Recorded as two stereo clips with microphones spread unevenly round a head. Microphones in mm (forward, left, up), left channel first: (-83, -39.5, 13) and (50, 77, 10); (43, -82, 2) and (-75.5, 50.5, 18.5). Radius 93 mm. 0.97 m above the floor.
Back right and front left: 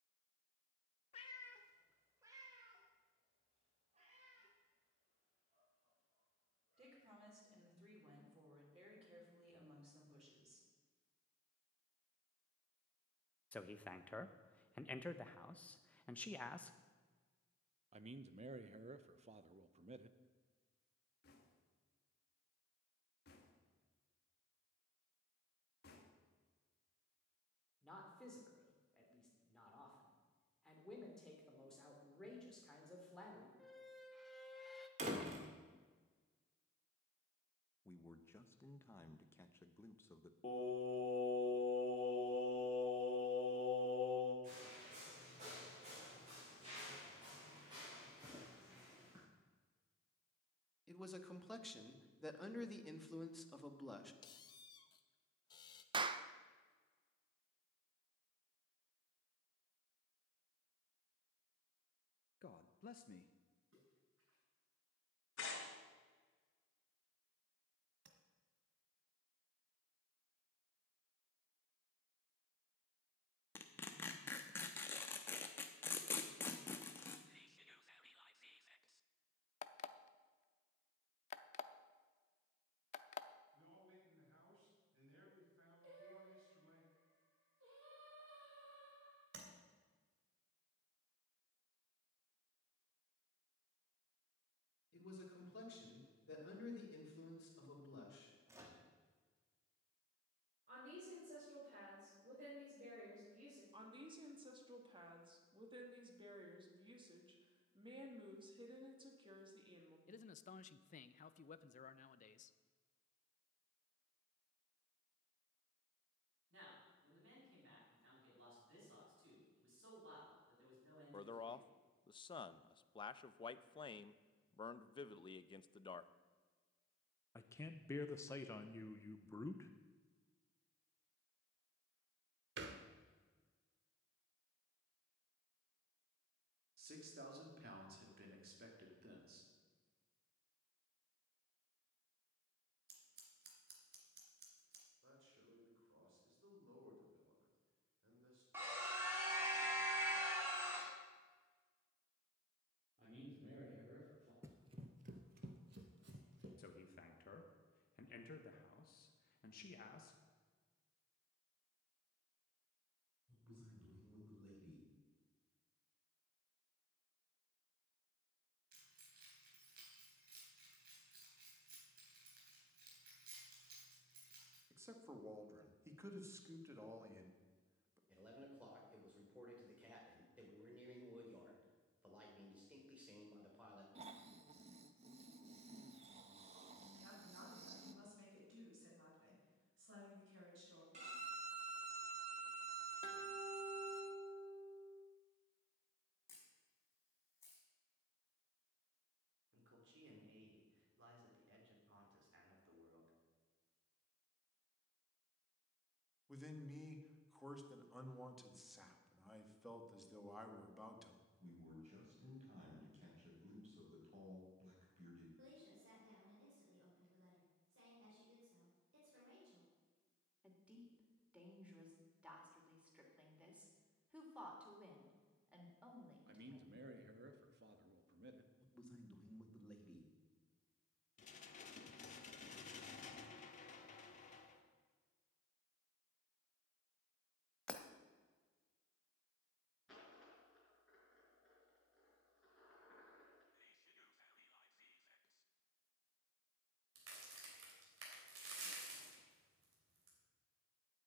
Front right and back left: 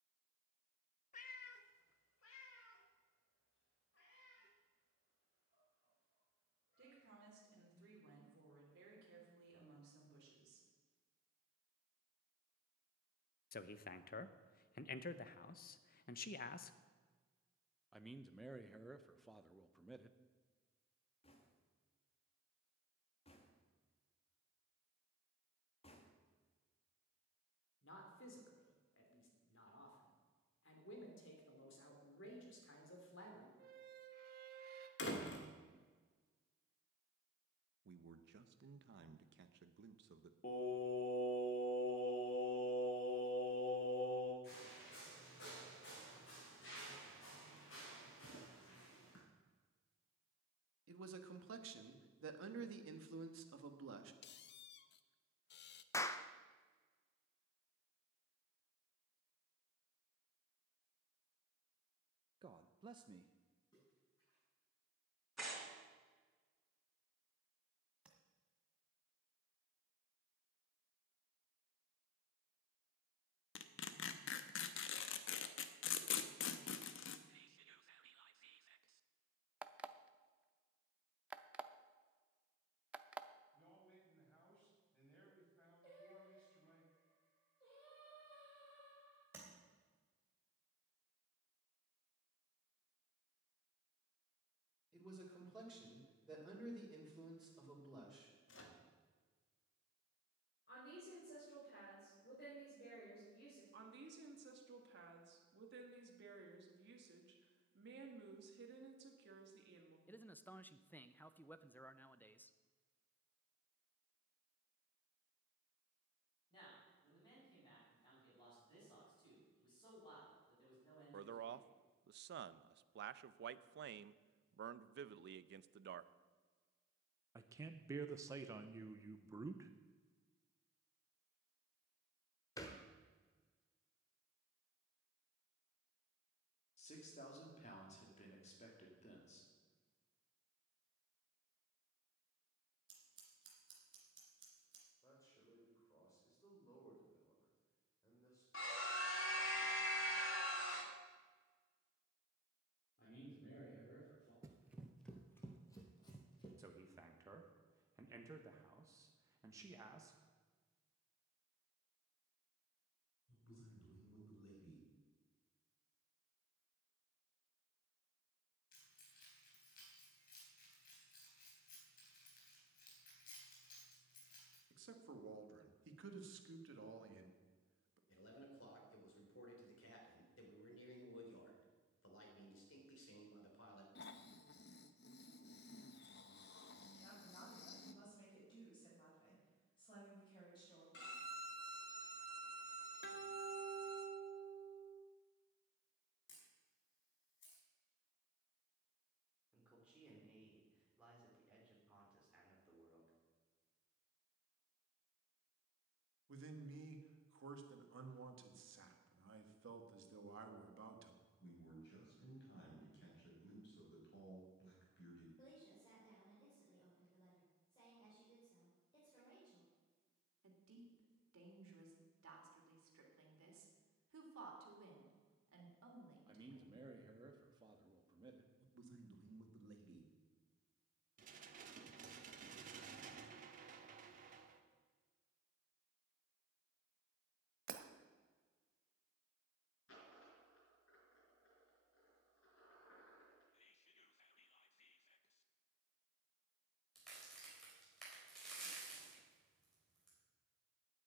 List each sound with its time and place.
1.1 s a cat meowing: 90° right, 0.7 m; by 7.1 s 10° right, 6 m
6.8 s a woman speaking: 95° left, 4 m
13.5 s a man speaking: 55° right, 0.7 m
17.9 s a man speaking: 35° left, 0.6 m
21.2 s knocking: 105° right, 1.5 m
27.8 s a man speaking: 50° right, 3 m
33.6 s a squeak: 130° left, 1.1 m
35.0 s a door slam: 15° right, 1.6 m
37.9 s a man speaking: 145° left, 0.8 m
40.4 s singing: 80° right, 1.9 m
44.4 s footsteps: 10° right, 5 m; by 49.2 s 35° right, 6 m
50.9 s a man speaking: 130° left, 1.2 m
54.2 s a squeak: 70° right, 0.6 m
55.9 s a clap: 5° left, 0.6 m
62.4 s a man speaking: 165° right, 0.5 m
63.7 s a splash: 20° left, 6.5 m
65.4 s tearing paper: 140° right, 3.5 m
68.0 s tapping: 50° left, 1.5 m
73.5 s tearing paper: 60° right, 0.8 m
77.3 s whispering: 130° left, 0.9 m
79.6 s an alarm clock: 155° right, 0.5 m
83.5 s a man speaking: 35° left, 6.5 m
85.8 s singing: 20° left, 7.5 m
89.3 s tapping: 55° left, 2.5 m
94.9 s a man speaking: 140° right, 3 m
98.5 s a microwave: 35° right, 1.5 m
100.7 s a woman speaking: 10° right, 5 m
103.7 s a woman speaking: 100° left, 2.5 m
110.1 s a man speaking: 120° right, 0.6 m
116.5 s a man speaking: 20° left, 7 m
121.1 s a man speaking: 160° left, 0.5 m
127.3 s a man speaking: straight behind, 0.7 m
132.6 s a thud: 25° left, 1.0 m
136.8 s a man speaking: 5° left, 2.5 m
142.9 s scissors: 70° left, 2.5 m
145.0 s a man speaking: 25° left, 4.5 m
148.5 s a scream: 35° right, 2.5 m
153.0 s a man speaking: 10° right, 3.5 m
154.4 s running footsteps: 100° left, 1.0 m; by 156.5 s 20° left, 2.5 m
156.6 s a man speaking: 155° right, 1.1 m
163.3 s a man speaking: 40° right, 7 m
168.7 s keys jangling: straight ahead, 3.5 m
174.7 s a man speaking: 115° left, 1.7 m
178.1 s a man speaking: 40° right, 3 m
183.9 s snoring: 15° right, 0.7 m
186.9 s a woman speaking: 20° left, 7.5 m
190.9 s a violin: 15° right, 5.5 m
193.0 s a guitar: 70° right, 1.8 m
196.3 s a camera shutter: 60° right, 5 m
199.5 s a man speaking: 45° left, 4 m
206.3 s a man speaking: 130° left, 1.8 m
211.4 s a man speaking: 15° right, 5.5 m
215.4 s a woman speaking: 20° left, 4 m
220.4 s a woman speaking: 125° left, 3 m
226.3 s a man speaking: 65° left, 1.4 m
228.6 s a man speaking: 135° left, 2 m
231.2 s dishes clattering: 175° left, 1.3 m
237.7 s breaking glass: 140° left, 1.1 m
239.9 s a dropped coin: 50° right, 4.5 m
243.5 s whispering: 70° right, 1.0 m
246.9 s a crack: 40° left, 4 m